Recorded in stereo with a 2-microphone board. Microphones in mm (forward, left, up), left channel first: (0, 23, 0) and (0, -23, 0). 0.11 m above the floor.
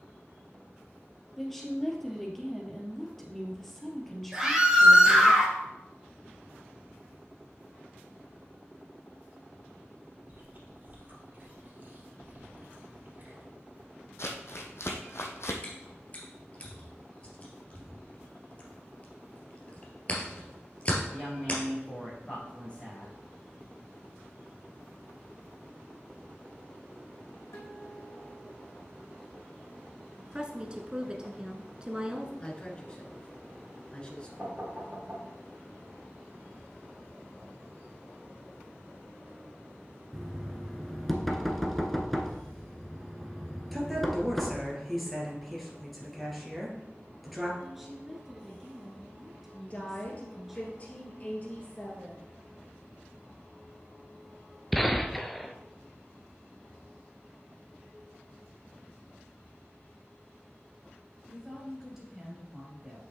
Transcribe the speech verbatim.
Then she lifted it again and looked at me with a sudden contraction of her. Young man leaned forward, thoughtful and sad. Trust me to prove it to him, to my own. I tried yourself. I should speak. Cut that door, sir, he said impatiently to the cashier. The drop. She lifted it again. Died fifteen eighty-seven. We thought we could depend upon Bill.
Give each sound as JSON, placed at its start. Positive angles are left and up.
{"t": 1.4, "sound": "a woman speaking", "side_deg": 5, "distance_m": 2.0}
{"t": 4.3, "sound": "a scream", "side_deg": -10, "distance_m": 3.0}
{"t": 10.3, "sound": "chewing", "side_deg": -40, "distance_m": 2.5}
{"t": 14.2, "sound": "crumpling", "side_deg": 75, "distance_m": 1.3}
{"t": 15.6, "sound": "chewing", "side_deg": 30, "distance_m": 2.0}
{"t": 21.1, "sound": "a woman speaking", "side_deg": 25, "distance_m": 4.0}
{"t": 27.5, "sound": "a guitar", "side_deg": 80, "distance_m": 2.5}
{"t": 30.3, "sound": "a woman speaking", "side_deg": -20, "distance_m": 1.1}
{"t": 32.4, "sound": "a man speaking", "side_deg": 25, "distance_m": 1.2}
{"t": 34.4, "sound": "knocking", "side_deg": -30, "distance_m": 1.7}
{"t": 40.1, "sound": "knocking", "side_deg": 5, "distance_m": 1.0}
{"t": 43.7, "sound": "a woman speaking", "side_deg": 0, "distance_m": 2.5}
{"t": 47.6, "sound": "a woman speaking", "side_deg": -5, "distance_m": 1.4}
{"t": 49.7, "sound": "a woman speaking", "side_deg": 30, "distance_m": 2.5}
{"t": 54.7, "sound": "a gunshot", "side_deg": 5, "distance_m": 0.6}
{"t": 61.3, "sound": "a woman speaking", "side_deg": -10, "distance_m": 2.5}